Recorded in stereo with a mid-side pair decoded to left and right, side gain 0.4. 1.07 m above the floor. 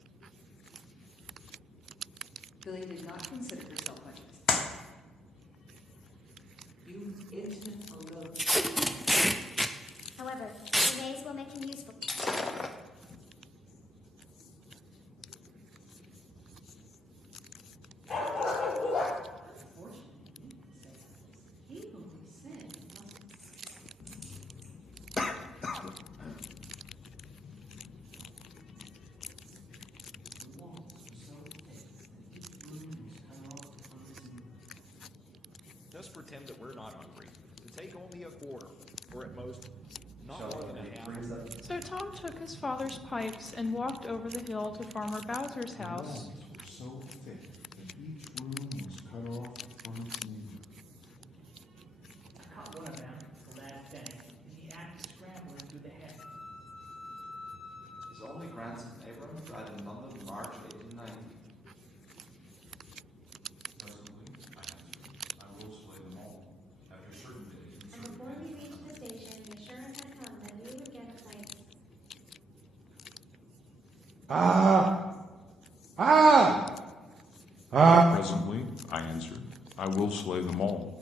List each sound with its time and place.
2.6 s a woman speaking: 50° left, 1.5 m
4.5 s a clap: 55° left, 0.7 m
6.8 s a woman speaking: 5° left, 3 m
8.3 s tape being pulled: 5° right, 0.6 m
10.2 s a woman speaking: 60° left, 0.8 m
12.0 s breaking glass: 40° left, 0.6 m
18.1 s a dog barking: 50° left, 1.3 m
19.5 s a woman speaking: 55° right, 2.5 m
23.3 s a crack: straight ahead, 3 m
25.2 s a cough: 40° left, 0.6 m
30.4 s a man speaking: 40° right, 2.5 m
35.9 s a man speaking: 15° left, 0.8 m
40.3 s a man speaking: 50° right, 2 m
41.6 s a woman speaking: 25° left, 0.6 m
45.8 s a man speaking: 65° left, 0.9 m
52.4 s a man speaking: 50° right, 1.7 m
56.2 s a flute: 55° left, 1.1 m
58.1 s a man speaking: 5° left, 1.9 m
63.8 s a man speaking: 70° right, 3 m
67.9 s a woman speaking: 30° right, 2.5 m
74.3 s a scream: 50° right, 0.6 m
78.1 s a man speaking: 60° left, 0.6 m